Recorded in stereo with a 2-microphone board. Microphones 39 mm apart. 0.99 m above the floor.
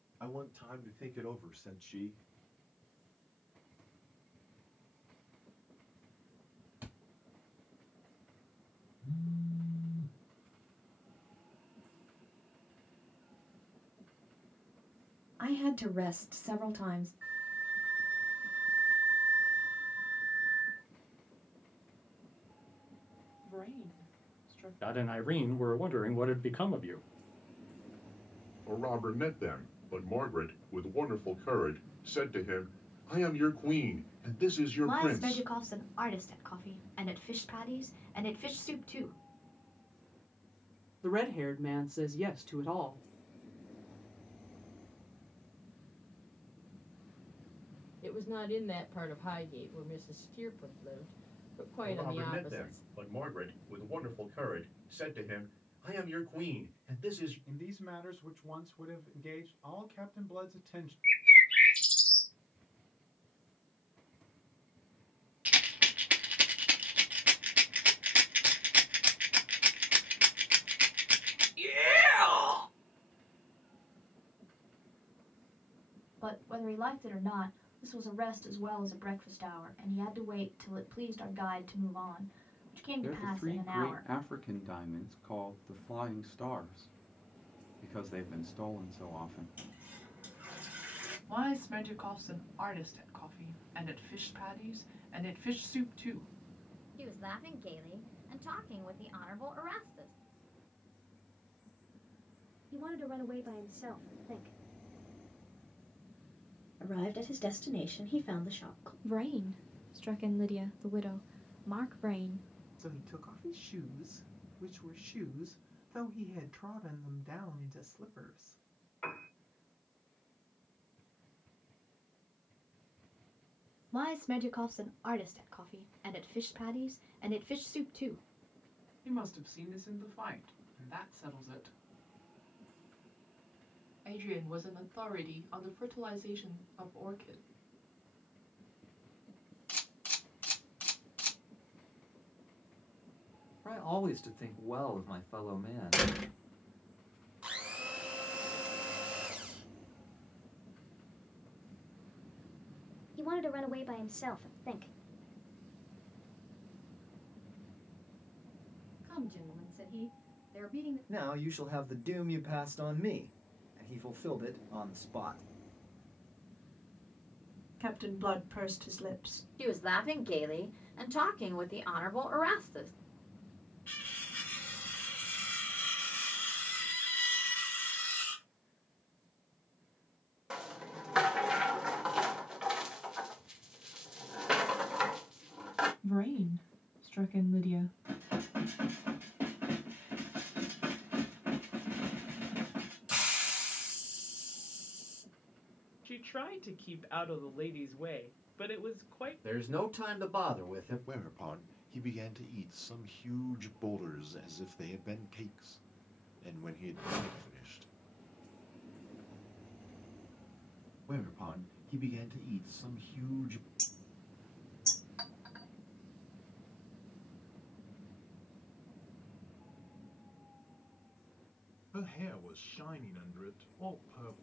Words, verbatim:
I want time to think it over, said she. I had to rest several times. Rain. Dad and Irene were wondering what had become of you. A robber met them, but Margaret, with wonderful courage, said to him, I am your queen, and this is your Miles prince. Miles Vejikov's an artist at coffee, and at fish patties, and at fish soup too. The red-haired man says yes to it all. It was not in that part of Highgate where Missus Steerforth lived, but quite on the opposite. Them, but Margaret, with wonderful courage, said to him, I am your queen, and this is... In these matters which once would have engaged all Captain Blood's attention... Yeah! But whether he liked it or not, this was a rest as well as a breakfast hour, and he had to wait till it pleased our guide to move on, which came They're to pass in an hour. They're the three great African diamonds called the Flying Stars, because they've been stolen so often. Why, Smedyakov's an artist at coffee, and at fish patties, and at fish soup too. He was laughing gaily and talking with the Honorable Erastus. He wanted to run away by himself and think. Arrived at his destination, he found the shop closed. Vrain, struck in Lydia, the widow. Mark Vrain. So he took off his shoes, which were shoes, though he had trodden them down into slippers. Why, Smedyakov's an artist at coffee, and at fish patties, and at fish soup too. He must have seen this in the fight, and that settles it. Adrian was an authority on the fertilization of orchids. Try always to think well of my fellow man. He wanted to run away by himself and think. Come, gentlemen, said he. They are beating the... Now you shall have the doom you passed on me. And he fulfilled it on the spot. Captain Blood pursed his lips. He was laughing gaily and talking with the Honorable Erastus. Vrain, struck in Lydia. She tried to keep out of the lady's way, but it was quite... There's no time to bother with him. Whereupon he began to eat some huge boulders as if they had been cakes. And when he had finished... Whereupon he began to eat some huge... Her hair was shining under it, all purple.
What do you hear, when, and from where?
0.2 s a man speaking: 60° right (ahead or behind), 1.5 m; by 2.2 s 35° left (ahead or behind), 0.9 m
6.8 s a thud: 55° right (ahead or behind), 1.6 m
9.0 s a phone buzzing: 35° left (ahead or behind), 0.5 m
15.4 s a woman speaking: 65° right (ahead or behind), 1.1 m
17.2 s a flute: 45° right (ahead or behind), 1.1 m
23.4 s a woman speaking: 30° left (ahead or behind), 1.1 m
24.8 s a man speaking: 40° left (ahead or behind), 0.6 m
28.7 s a man speaking: 40° left (ahead or behind), 1.1 m
34.9 s a woman speaking: 55° left (ahead or behind), 1.2 m
41.0 s a woman speaking: 15° right (ahead or behind), 0.6 m
48.0 s a woman speaking: 70° left (ahead or behind), 1.0 m
51.8 s a man speaking: 55° right (ahead or behind), 1.5 m
57.5 s a man speaking: 10° right (ahead or behind), 1.0 m
61.0 s a bird: 25° left (ahead or behind), 0.5 m
65.5 s a rattle: 40° right (ahead or behind), 0.5 m
71.6 s a shout: 50° right (ahead or behind), 1.6 m
76.2 s a woman speaking: 60° right (ahead or behind), 1.6 m
83.0 s a man speaking: 15° left (ahead or behind), 0.7 m
89.6 s a toilet flushing: 60° right (ahead or behind), 1.5 m
91.3 s a woman speaking: 60° right (ahead or behind), 1.6 m
97.0 s a woman speaking: 45° right (ahead or behind), 0.5 m
102.7 s a woman speaking: 50° right (ahead or behind), 1.1 m
106.8 s a woman speaking: 50° left (ahead or behind), 1.0 m
109.0 s a woman speaking: 25° right (ahead or behind), 0.5 m
112.8 s a woman speaking: 20° right (ahead or behind), 1.2 m
119.0 s a piano: 35° left (ahead or behind), 1.3 m
123.9 s a woman speaking: 45° right (ahead or behind), 1.0 m
129.1 s a woman speaking: 55° right (ahead or behind), 1.7 m
134.1 s a woman speaking: 50° right (ahead or behind), 1.6 m
139.7 s a camera shutter: 55° left (ahead or behind), 1.1 m
143.7 s a man speaking: 55° left (ahead or behind), 0.9 m
145.9 s a door slam: 5° left (ahead or behind), 0.8 m
147.4 s a blender: 30° right (ahead or behind), 0.7 m
153.2 s a woman speaking: 20° left (ahead or behind), 0.5 m
159.0 s a woman speaking: 60° right (ahead or behind), 1.6 m
161.1 s a man speaking: 70° right (ahead or behind), 0.7 m
167.8 s a woman speaking: 65° right (ahead or behind), 1.6 m
169.6 s a woman speaking: 40° left (ahead or behind), 1.0 m
173.9 s cutlery clinking: 65° left (ahead or behind), 1.0 m
180.5 s a rattle: 20° right (ahead or behind), 0.6 m
186.0 s a woman speaking: 70° left (ahead or behind), 1.1 m
188.1 s dishes clattering: 85° right, 1.3 m
193.1 s a hiss: 30° right (ahead or behind), 0.7 m
196.1 s a woman speaking: 50° left (ahead or behind), 0.7 m
199.4 s a man speaking: 60° right (ahead or behind), 1.4 m
201.1 s a man speaking: 5° right (ahead or behind), 0.5 m
207.0 s a whoosh: 65° right (ahead or behind), 1.4 m
211.1 s a man speaking: 80° right, 1.4 m
213.8 s hammering: 20° left (ahead or behind), 0.6 m
215.2 s a clink: 55° right (ahead or behind), 1.6 m
221.9 s a man speaking: 45° left (ahead or behind), 1.5 m